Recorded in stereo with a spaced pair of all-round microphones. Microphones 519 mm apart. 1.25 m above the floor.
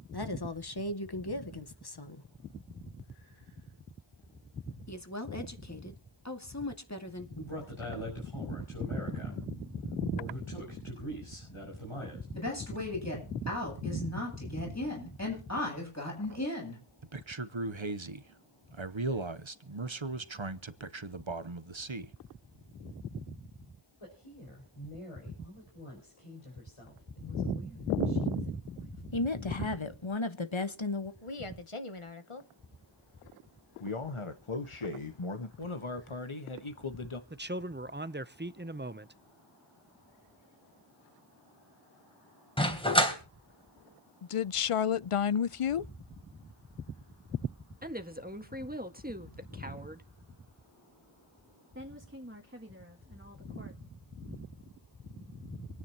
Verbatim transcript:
That is all the shade you can give against the sun. He is well educated. Oh, so much better than... Who brought the dialect of Homer to America? Or who took to Greece that of the Mayas? The best way to get out is not to get in, and I've gotten in. The picture grew hazy. I realized Mercer was trying to picture the bottom of the sea. But here, Mary all at once came to herself and was aware that she was in life. He meant to have it one of the best in the world. We are the genuine article. We all had a close shave more than... One of our party had equaled the... The children were on their feet in a moment. Did Charlotte dine with you? And of his own free will, too, the coward. Then was King Mark heavy thereof, and all the court.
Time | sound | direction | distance
0.1 | a woman speaking | 45° left (ahead or behind) | 1.2 m
4.9 | a woman speaking | 30° left (ahead or behind) | 2 m
7.4 | a man speaking | 65° left (ahead or behind) | 6.5 m
12.3 | a woman speaking | 30° left (ahead or behind) | 9 m
17.0 | a man speaking | 60° right (ahead or behind) | 0.9 m
24.0 | a woman speaking | 80° left | 5.5 m
29.1 | a woman speaking | 60° left (ahead or behind) | 1.4 m
31.2 | a woman speaking | 70° left (ahead or behind) | 1.4 m
33.8 | a man speaking | 70° left (ahead or behind) | 1.2 m
35.6 | a man speaking | 65° left (ahead or behind) | 1.3 m
37.3 | a man speaking | 20° right (ahead or behind) | 0.6 m
42.6 | a dog barking | 10° left (ahead or behind) | 3 m
44.2 | a woman speaking | 75° left (ahead or behind) | 0.5 m
47.8 | a woman speaking | 15° right (ahead or behind) | 1.6 m
51.8 | a woman speaking | 20° right (ahead or behind) | 1.6 m